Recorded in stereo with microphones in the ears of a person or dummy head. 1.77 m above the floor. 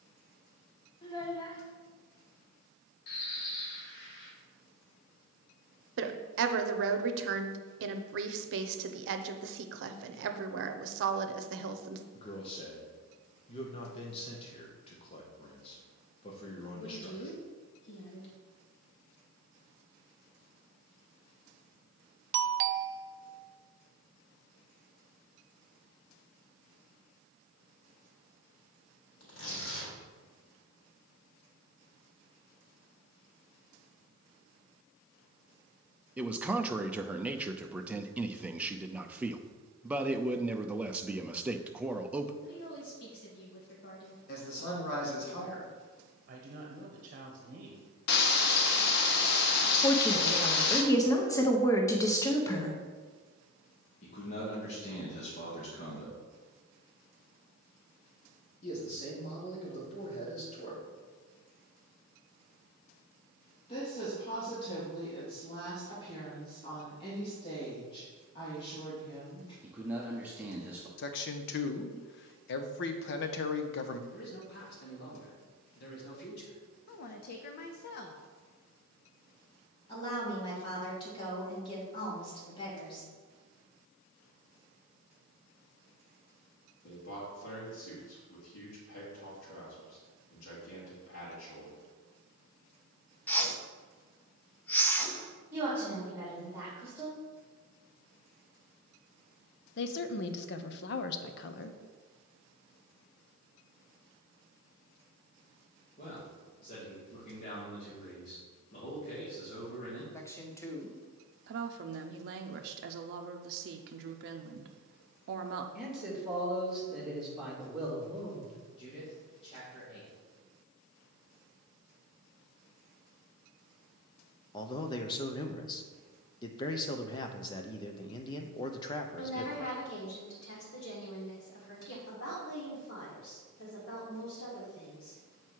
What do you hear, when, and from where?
1.0 s a child speaking: 25° left (ahead or behind), 1.1 m
3.1 s a bird: 60° left (ahead or behind), 2 m
6.0 s a woman speaking: 65° right (ahead or behind), 0.7 m
12.1 s a man speaking: 35° left (ahead or behind), 1.2 m
16.8 s a woman speaking: 70° left (ahead or behind), 2 m
22.3 s a doorbell: 65° right (ahead or behind), 0.5 m
29.2 s tearing paper: 70° left (ahead or behind), 3.5 m
36.2 s a man speaking: 5° right (ahead or behind), 0.5 m
42.4 s a woman speaking: 60° left (ahead or behind), 1.8 m
44.3 s a man speaking: 70° left (ahead or behind), 2.5 m
46.3 s a man speaking: 45° right (ahead or behind), 1.0 m
48.1 s frying: 60° left (ahead or behind), 0.9 m
49.8 s a woman speaking: 20° left (ahead or behind), 0.7 m
54.0 s a man speaking: 45° left (ahead or behind), 1.9 m
58.6 s a man speaking: 45° left (ahead or behind), 3 m
63.7 s a woman speaking: 30° left (ahead or behind), 2 m
69.6 s a man speaking: 5° right (ahead or behind), 1.0 m
71.0 s a man speaking: 60° left (ahead or behind), 0.7 m
74.1 s a man speaking: 60° left (ahead or behind), 2.5 m
76.9 s a woman speaking: 55° left (ahead or behind), 0.7 m
79.9 s a woman speaking: 30° left (ahead or behind), 3 m
86.8 s a man speaking: 80° left, 3 m
93.3 s a whoosh: 10° left (ahead or behind), 0.6 m
95.5 s a woman speaking: 10° right (ahead or behind), 2 m
99.8 s a woman speaking: 65° left (ahead or behind), 0.6 m
106.0 s a man speaking: 45° left (ahead or behind), 2.5 m
110.1 s a man speaking: 15° left (ahead or behind), 1.0 m
111.5 s a woman speaking: 60° right (ahead or behind), 0.6 m
115.8 s a man speaking: centre (ahead or behind), 2.5 m
118.8 s a man speaking: 35° left (ahead or behind), 2.5 m
124.5 s a man speaking: 30° left (ahead or behind), 0.7 m
129.2 s a woman speaking: 60° left (ahead or behind), 1.7 m
132.1 s a woman speaking: 70° left (ahead or behind), 1.9 m